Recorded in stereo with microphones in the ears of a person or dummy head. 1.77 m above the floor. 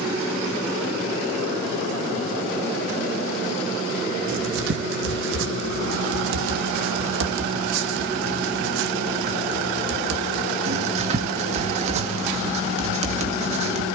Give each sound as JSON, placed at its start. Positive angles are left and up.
{"t": 4.3, "sound": "writing", "side_deg": -75, "distance_m": 3.0}
{"t": 10.7, "sound": "writing", "side_deg": -45, "distance_m": 1.9}